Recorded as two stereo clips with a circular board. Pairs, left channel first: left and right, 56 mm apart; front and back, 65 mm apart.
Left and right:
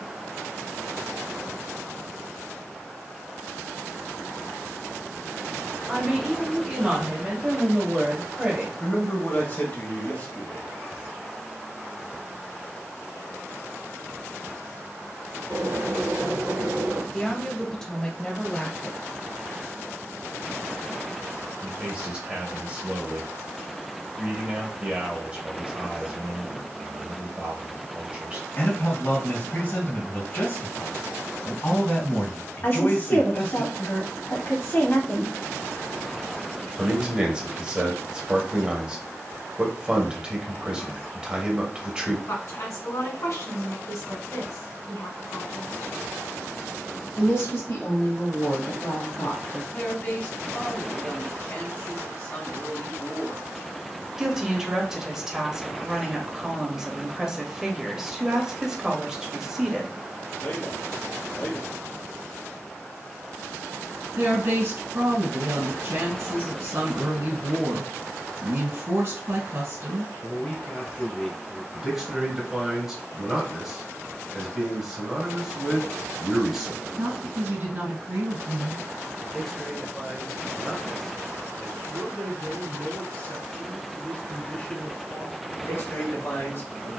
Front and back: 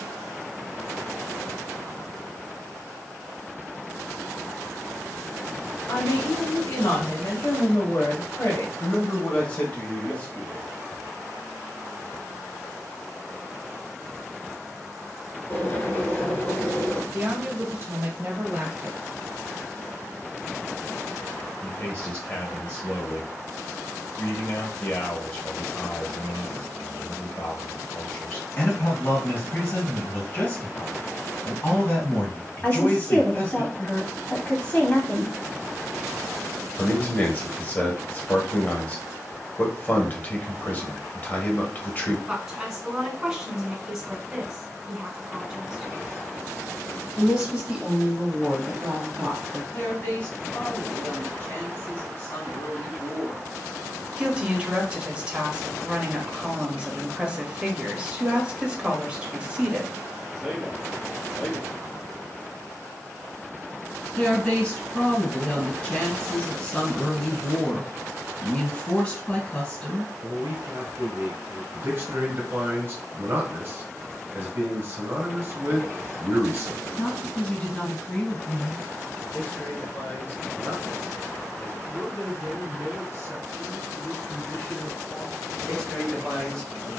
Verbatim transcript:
I mean, even looking on him and feeling the word, pray. Remember what I said to you yesterday. The Army of the Potomac never lacked it. He paced his cabin slowly, reading out the hours from his eyes and the thought of his cultures. Anna Pavlovna's presentiment was justified, and all that morning, I sincerely felt for her, but could say nothing. Turning to Nancy, he said, with sparkling eyes, "What fun to take him prisoner and tie him up to the tree." Ought to ask a lot of questions in a case like this, he half apologized. And this was the only reward that Ralph got for her. They're based probably on the chances of some early war. Gilty interrupted his task of running up columns of impressive figures to ask his callers to be seated. Later. Later. They are based probably on the chances of some early war, reinforced by custom. Week after week, the dictionary defines monotonous as being synonymous with wearisome. Not because you did not agree with me. The dictionary defines monotonous as pure, there being no exception to this condition of thought. The dictionary defines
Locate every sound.
5.9 s a woman speaking: 15° right, 1.1 m
8.8 s a man speaking: 50° left, 1.4 m
15.5 s boiling: 60° right, 1.5 m
17.1 s a woman speaking: 165° left, 1.1 m
21.6 s a man speaking: 45° right, 1.0 m
28.6 s a man speaking: 45° left, 2.5 m
32.6 s a woman speaking: 60° left, 1.8 m
36.8 s a man speaking: 35° right, 1.0 m
42.3 s a woman speaking: 105° left, 2 m
47.2 s a woman speaking: 105° left, 1.8 m
49.7 s a woman speaking: 60° left, 2.5 m
54.2 s a woman speaking: 145° right, 1.0 m
60.3 s a man speaking: 100° left, 1.3 m
64.2 s a woman speaking: 65° right, 2.5 m
70.2 s a man speaking: 160° left, 1.1 m
71.7 s a man speaking: 165° right, 1.6 m
77.0 s a woman speaking: 65° right, 2.5 m
79.2 s a man speaking: 5° left, 1.6 m
81.9 s a man speaking: 40° left, 2.5 m
85.6 s a man speaking: 75° left, 2 m